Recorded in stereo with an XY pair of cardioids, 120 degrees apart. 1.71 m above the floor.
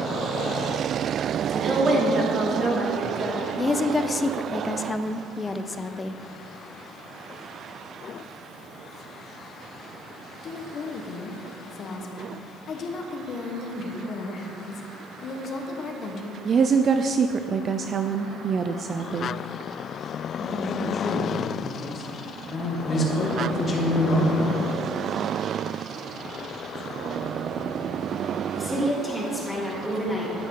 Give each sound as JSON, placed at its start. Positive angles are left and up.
{"t": 1.4, "sound": "a woman speaking", "azimuth_deg": -40, "distance_m": 3.0}
{"t": 3.6, "sound": "a woman speaking", "azimuth_deg": 25, "distance_m": 0.6}
{"t": 10.4, "sound": "a woman speaking", "azimuth_deg": 50, "distance_m": 1.4}
{"t": 16.4, "sound": "a woman speaking", "azimuth_deg": -40, "distance_m": 0.5}
{"t": 20.4, "sound": "a woman speaking", "azimuth_deg": 40, "distance_m": 1.3}
{"t": 22.9, "sound": "a man speaking", "azimuth_deg": 35, "distance_m": 2.5}
{"t": 28.6, "sound": "a woman speaking", "azimuth_deg": 5, "distance_m": 3.0}